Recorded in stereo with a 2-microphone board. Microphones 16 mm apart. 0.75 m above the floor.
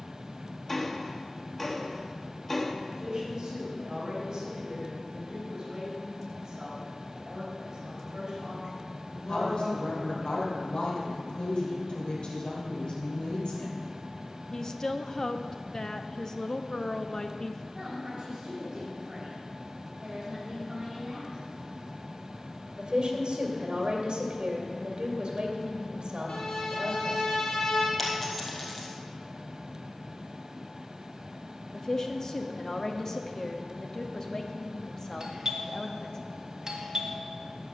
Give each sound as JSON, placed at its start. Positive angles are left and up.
{"t": 0.7, "sound": "ticking", "side_deg": 15, "distance_m": 1.1}
{"t": 2.9, "sound": "a woman speaking", "side_deg": -25, "distance_m": 4.0}
{"t": 9.3, "sound": "a woman speaking", "side_deg": 75, "distance_m": 3.0}
{"t": 14.5, "sound": "a woman speaking", "side_deg": 40, "distance_m": 0.7}
{"t": 17.8, "sound": "a woman speaking", "side_deg": -50, "distance_m": 4.5}
{"t": 22.8, "sound": "a woman speaking", "side_deg": -65, "distance_m": 2.0}
{"t": 26.3, "sound": "a violin", "side_deg": 80, "distance_m": 2.5}
{"t": 28.0, "sound": "a dropped coin", "side_deg": 15, "distance_m": 2.5}
{"t": 31.7, "sound": "a woman speaking", "side_deg": 40, "distance_m": 1.1}
{"t": 35.2, "sound": "a doorbell", "side_deg": -30, "distance_m": 1.5}